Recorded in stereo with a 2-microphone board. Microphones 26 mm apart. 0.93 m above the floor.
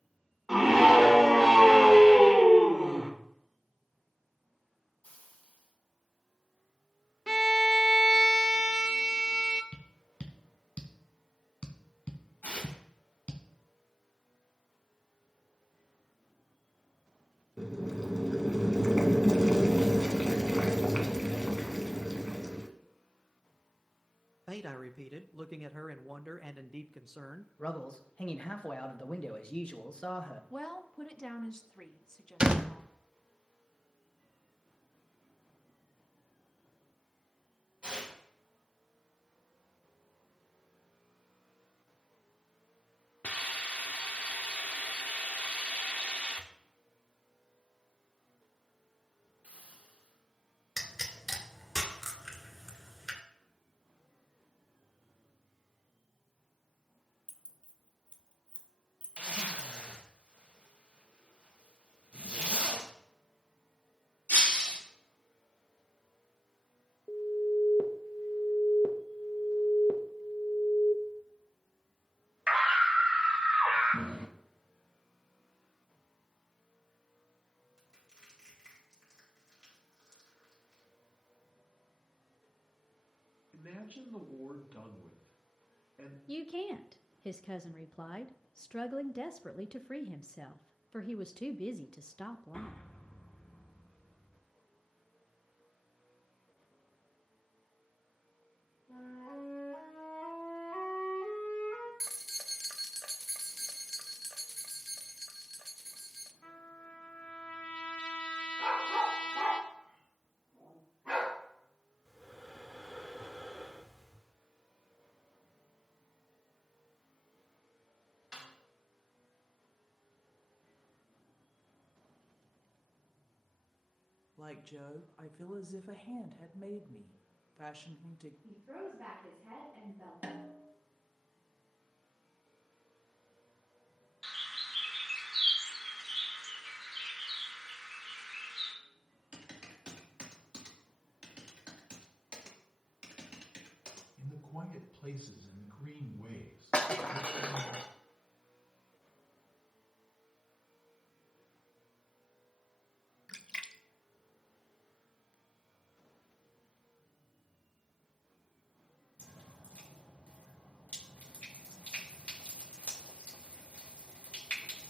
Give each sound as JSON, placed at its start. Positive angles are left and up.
{"t": 0.5, "sound": "a scream", "side_deg": -5, "distance_m": 3.0}
{"t": 5.0, "sound": "frying", "side_deg": 85, "distance_m": 6.0}
{"t": 7.3, "sound": "a violin", "side_deg": -25, "distance_m": 0.7}
{"t": 9.7, "sound": "tapping", "side_deg": 50, "distance_m": 1.7}
{"t": 12.4, "sound": "tearing paper", "side_deg": 65, "distance_m": 5.5}
{"t": 17.6, "sound": "boiling", "side_deg": -20, "distance_m": 1.3}
{"t": 24.5, "sound": "a man speaking", "side_deg": -10, "distance_m": 0.5}
{"t": 27.6, "sound": "a man speaking", "side_deg": 45, "distance_m": 1.2}
{"t": 30.5, "sound": "a woman speaking", "side_deg": 20, "distance_m": 1.0}
{"t": 32.4, "sound": "a door slam", "side_deg": -35, "distance_m": 0.8}
{"t": 37.8, "sound": "tearing paper", "side_deg": -35, "distance_m": 5.5}
{"t": 43.2, "sound": "a hiss", "side_deg": 65, "distance_m": 1.0}
{"t": 49.4, "sound": "a hiss", "side_deg": -65, "distance_m": 5.5}
{"t": 50.8, "sound": "a pop", "side_deg": 15, "distance_m": 2.5}
{"t": 57.3, "sound": "keys jangling", "side_deg": 40, "distance_m": 1.2}
{"t": 59.2, "sound": "a zipper", "side_deg": -50, "distance_m": 3.5}
{"t": 64.3, "sound": "breaking glass", "side_deg": 85, "distance_m": 6.0}
{"t": 67.1, "sound": "an alarm", "side_deg": 60, "distance_m": 0.9}
{"t": 72.5, "sound": "a scream", "side_deg": -50, "distance_m": 1.3}
{"t": 77.8, "sound": "crushing", "side_deg": -25, "distance_m": 5.0}
{"t": 83.5, "sound": "a man speaking", "side_deg": -55, "distance_m": 1.9}
{"t": 86.3, "sound": "a woman speaking", "side_deg": 25, "distance_m": 0.5}
{"t": 92.5, "sound": "an explosion", "side_deg": 50, "distance_m": 4.0}
{"t": 98.9, "sound": "a flute", "side_deg": 75, "distance_m": 5.0}
{"t": 102.0, "sound": "keys jangling", "side_deg": 10, "distance_m": 0.7}
{"t": 106.4, "sound": "a trumpet", "side_deg": 70, "distance_m": 4.5}
{"t": 108.6, "sound": "a dog barking", "side_deg": -35, "distance_m": 5.0}
{"t": 112.0, "sound": "breathing", "side_deg": 15, "distance_m": 0.8}
{"t": 118.3, "sound": "a snare drum", "side_deg": -35, "distance_m": 6.5}
{"t": 124.4, "sound": "a woman speaking", "side_deg": 10, "distance_m": 1.1}
{"t": 128.4, "sound": "a woman speaking", "side_deg": -60, "distance_m": 7.0}
{"t": 130.2, "sound": "a snare drum", "side_deg": -65, "distance_m": 2.0}
{"t": 134.2, "sound": "a bird", "side_deg": 25, "distance_m": 2.5}
{"t": 139.3, "sound": "typing on a keyboard", "side_deg": -35, "distance_m": 2.5}
{"t": 144.2, "sound": "a man speaking", "side_deg": 45, "distance_m": 5.5}
{"t": 146.7, "sound": "breaking glass", "side_deg": 50, "distance_m": 2.5}
{"t": 153.3, "sound": "a splash", "side_deg": 35, "distance_m": 0.6}
{"t": 159.2, "sound": "dripping", "side_deg": 70, "distance_m": 4.0}